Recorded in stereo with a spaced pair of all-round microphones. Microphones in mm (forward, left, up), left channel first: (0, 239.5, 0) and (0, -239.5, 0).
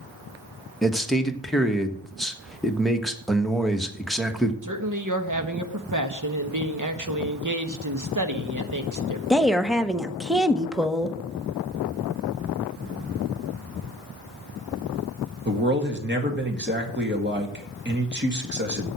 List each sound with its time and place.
0.8 s a man speaking: centre (ahead or behind), 1.2 m
4.6 s a woman speaking: 40° right (ahead or behind), 1.3 m
9.3 s a woman speaking: centre (ahead or behind), 0.9 m
15.4 s a man speaking: 20° right (ahead or behind), 1.9 m